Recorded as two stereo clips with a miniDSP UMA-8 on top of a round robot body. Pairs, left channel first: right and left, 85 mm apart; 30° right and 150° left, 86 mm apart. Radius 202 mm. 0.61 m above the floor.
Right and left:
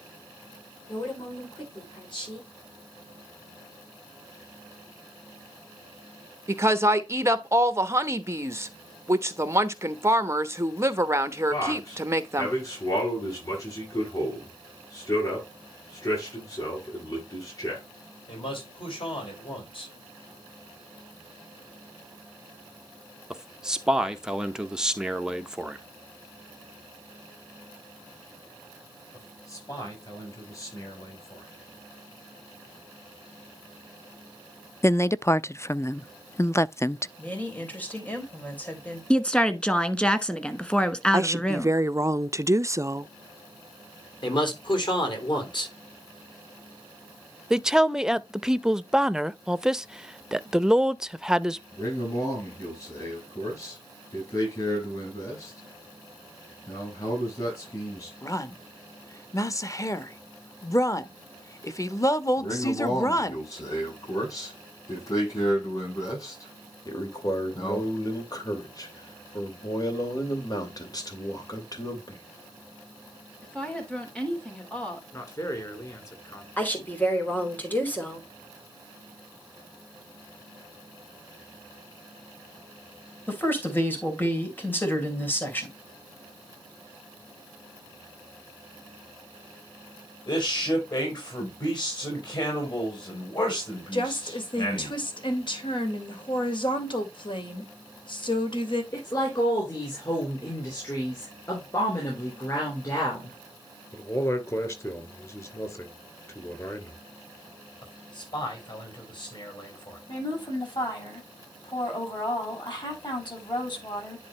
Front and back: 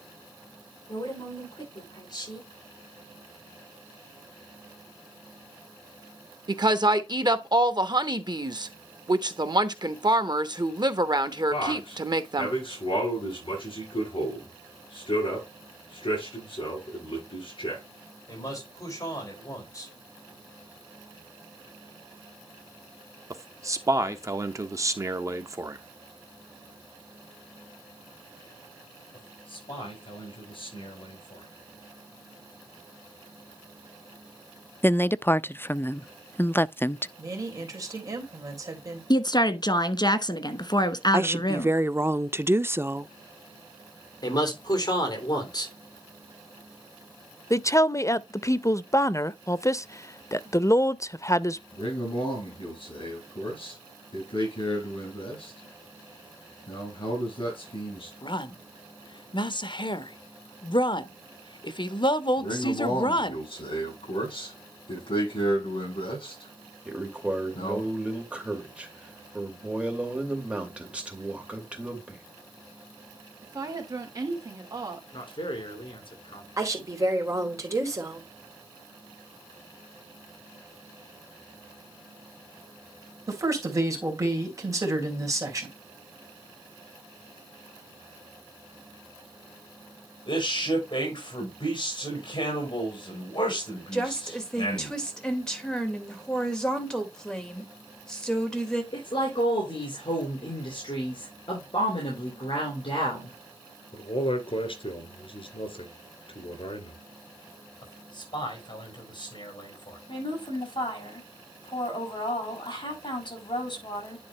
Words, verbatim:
Nora among them quickly, cried she. Because I eat up all the honeybees, which the Munchkin farmers who live around here Fox, keep to make them. Having swallowed as much as he could hold, stood up, stretched himself, and licked his cheek. They must push on at once. The spy fell into the snare laid for him. The spy fell into the snare laid for him. Then they departed from them and left them to... Many interesting implements have been... He had started jawing Jackson again before I was out I of the room. I should be very wrong to do so. They must push on at once. They tell me at the People's Banner office that the Lords have had us... Bring them along, he'll say, of course, if they care to invest. Now, how does that scheme... Run. Massa Harry, run. If he love old Bring Caesar, them along, run. He'll say, of course, if they care to invest. It required no, no little courage for a boy alone in the mountains to walk up to a bear. If I had thrown anything at all... Not very early, answered Conrad. I should be very wrong to do so. The first of these will be considered in this section. This ship ain't for beasts and cannibals and worse than beasts. Just as they and twist and turn in the horizontal plane, so do they... It's like all these home industries, abominably ground down. But all that glass tells is nothing to what I know. A spy fell into the snare laid for him. Remove from the fire. Pour over all a half ounce of rose water,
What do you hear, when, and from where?
0.9 s a woman speaking: 65° right, 6.5 m
6.5 s a woman speaking: 140° left, 1.3 m
11.5 s a man speaking: 45° right, 7.5 m
18.3 s a man speaking: 75° right, 5 m
23.3 s a man speaking: 170° left, 1.4 m
29.1 s a man speaking: 45° right, 6.5 m
34.8 s a woman speaking: 70° right, 0.6 m
37.2 s a woman speaking: 160° right, 3 m
39.1 s a woman speaking: 15° right, 1.3 m
41.1 s a woman speaking: 110° left, 0.6 m
44.2 s a man speaking: 70° right, 3.5 m
47.5 s a woman speaking: 10° left, 0.6 m
51.7 s a man speaking: 40° right, 4.5 m
58.2 s a woman speaking: 40° right, 1.0 m
62.4 s a man speaking: 40° right, 7 m
66.8 s a man speaking: 135° right, 2.5 m
73.4 s a woman speaking: 170° right, 3 m
75.1 s a man speaking: 40° right, 3.5 m
76.6 s a woman speaking: 160° right, 3 m
83.3 s a man speaking: 160° right, 3 m
90.3 s a man speaking: 60° right, 4.5 m
93.9 s a woman speaking: 110° right, 2.5 m
98.9 s a woman speaking: 40° right, 4 m
103.9 s a man speaking: 35° right, 2.5 m
107.8 s a man speaking: 60° right, 8 m
110.1 s a woman speaking: 55° right, 7 m